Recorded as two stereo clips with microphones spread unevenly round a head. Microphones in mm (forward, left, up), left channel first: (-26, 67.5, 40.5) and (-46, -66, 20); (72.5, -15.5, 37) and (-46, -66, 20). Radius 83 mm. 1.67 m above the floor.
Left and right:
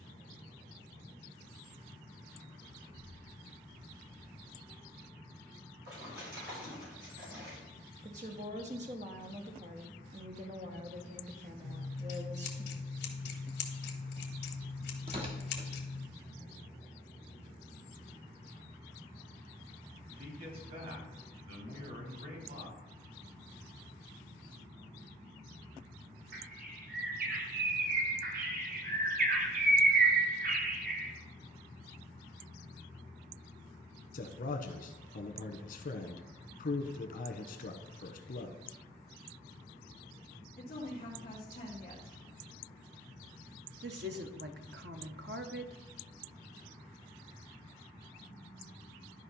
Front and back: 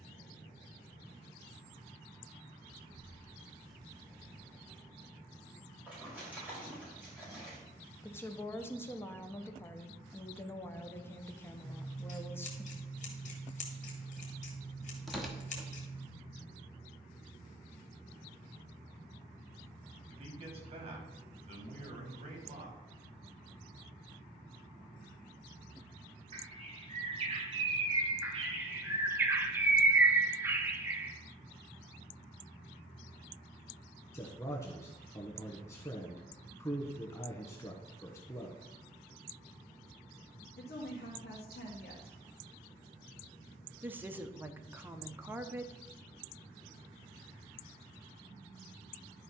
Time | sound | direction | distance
2.8 | a child speaking | 105° right | 1.3 m
5.9 | a splash | 80° right | 5 m
8.0 | a woman speaking | 45° right | 0.9 m
11.6 | scissors | 70° left | 1.3 m
15.1 | tearing paper | 55° right | 1.2 m
20.1 | a man speaking | 115° right | 3.5 m
26.3 | a bird | 115° right | 1.5 m
28.2 | a bird | 80° right | 1.0 m
34.1 | a man speaking | 95° left | 1.0 m
40.6 | a woman speaking | 30° left | 1.6 m
43.8 | a woman speaking | 80° right | 0.8 m